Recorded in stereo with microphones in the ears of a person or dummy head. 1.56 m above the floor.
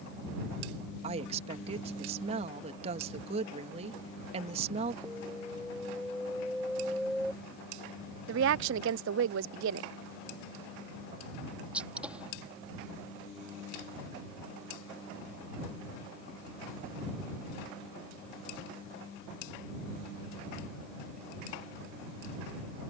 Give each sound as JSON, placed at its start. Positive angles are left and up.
{"t": 1.0, "sound": "a woman speaking", "side_deg": -45}
{"t": 5.0, "sound": "an alarm", "side_deg": -10}
{"t": 8.3, "sound": "a woman speaking", "side_deg": -65}
{"t": 11.7, "sound": "a gunshot", "side_deg": -15}